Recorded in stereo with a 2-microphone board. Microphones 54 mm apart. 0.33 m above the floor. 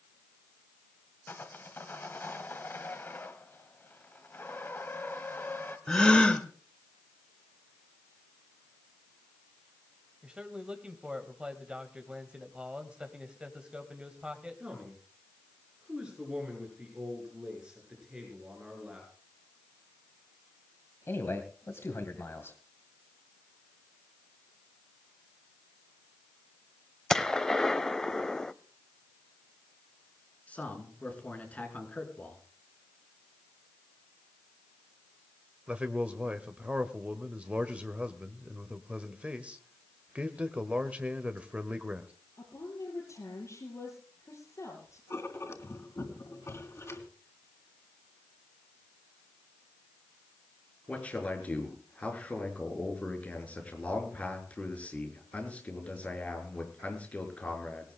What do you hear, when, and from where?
1.3 s sawing: 40° left (ahead or behind), 1.8 m
5.9 s a gasp: 20° left (ahead or behind), 1.5 m
10.2 s a man speaking: 20° right (ahead or behind), 2 m
14.6 s a man speaking: 15° right (ahead or behind), 6 m
21.1 s a man speaking: 50° left (ahead or behind), 2 m
27.1 s a gunshot: 10° left (ahead or behind), 0.6 m
30.5 s a man speaking: 30° left (ahead or behind), 5 m
35.7 s a man speaking: 25° right (ahead or behind), 1.2 m
42.4 s a woman speaking: 75° left (ahead or behind), 7 m
45.1 s writing: 60° left (ahead or behind), 3 m
50.9 s a man speaking: 25° left (ahead or behind), 6 m